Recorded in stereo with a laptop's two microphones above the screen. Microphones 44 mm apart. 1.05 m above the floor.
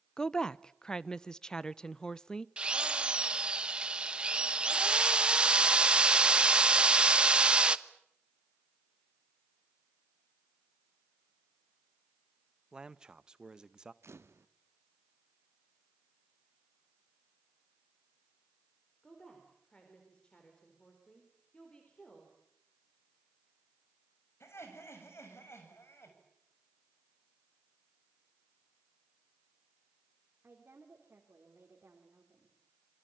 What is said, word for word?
"Go back!" cried Missus Chatterton hoarsely. Lamb chops were as exotic. "Go back!" cried Missus Chatterton hoarsely. "You'll be killed." I examined it carefully and laid it down unopened.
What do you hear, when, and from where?
0.2 s a woman speaking: 20° left (ahead or behind), 0.7 m
2.6 s a drill: 20° right (ahead or behind), 1.1 m
12.7 s a man speaking: 20° right (ahead or behind), 0.7 m
14.0 s a camera shutter: 85° right, 1.3 m
19.0 s a woman speaking: 20° left (ahead or behind), 4 m
24.4 s laughter: 75° left (ahead or behind), 7.5 m
30.4 s a woman speaking: 50° right (ahead or behind), 3.5 m